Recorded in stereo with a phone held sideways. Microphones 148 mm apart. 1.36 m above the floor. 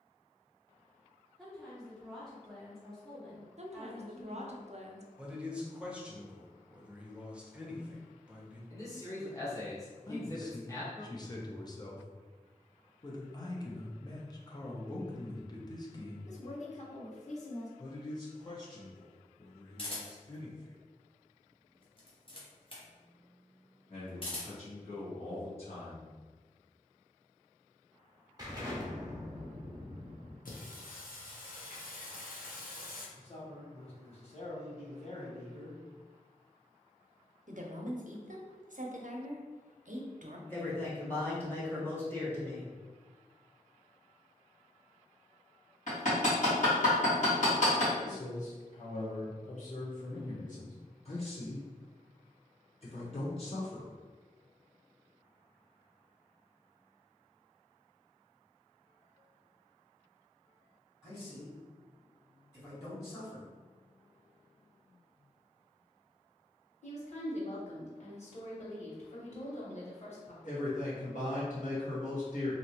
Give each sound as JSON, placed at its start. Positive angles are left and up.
{"t": 1.4, "sound": "a woman speaking", "side_deg": 5, "distance_m": 0.8}
{"t": 3.6, "sound": "a woman speaking", "side_deg": -50, "distance_m": 0.5}
{"t": 5.2, "sound": "a man speaking", "side_deg": -10, "distance_m": 0.8}
{"t": 8.7, "sound": "a man speaking", "side_deg": 25, "distance_m": 1.3}
{"t": 10.1, "sound": "a man speaking", "side_deg": 30, "distance_m": 0.7}
{"t": 16.3, "sound": "a woman speaking", "side_deg": 55, "distance_m": 0.7}
{"t": 17.8, "sound": "a man speaking", "side_deg": 30, "distance_m": 0.8}
{"t": 19.8, "sound": "a camera shutter", "side_deg": 40, "distance_m": 0.8}
{"t": 23.9, "sound": "a man speaking", "side_deg": 45, "distance_m": 1.7}
{"t": 28.4, "sound": "an explosion", "side_deg": -25, "distance_m": 0.9}
{"t": 30.4, "sound": "singing", "side_deg": 80, "distance_m": 0.8}
{"t": 33.2, "sound": "a man speaking", "side_deg": 50, "distance_m": 1.3}
{"t": 37.5, "sound": "a woman speaking", "side_deg": -65, "distance_m": 0.6}
{"t": 40.5, "sound": "a man speaking", "side_deg": 15, "distance_m": 1.4}
{"t": 45.9, "sound": "hammering", "side_deg": 60, "distance_m": 1.7}
{"t": 48.0, "sound": "a man speaking", "side_deg": 60, "distance_m": 0.9}
{"t": 51.0, "sound": "a man speaking", "side_deg": 45, "distance_m": 0.7}
{"t": 61.0, "sound": "a man speaking", "side_deg": 15, "distance_m": 2.0}
{"t": 66.8, "sound": "a woman speaking", "side_deg": 55, "distance_m": 1.3}
{"t": 70.4, "sound": "a man speaking", "side_deg": 60, "distance_m": 1.6}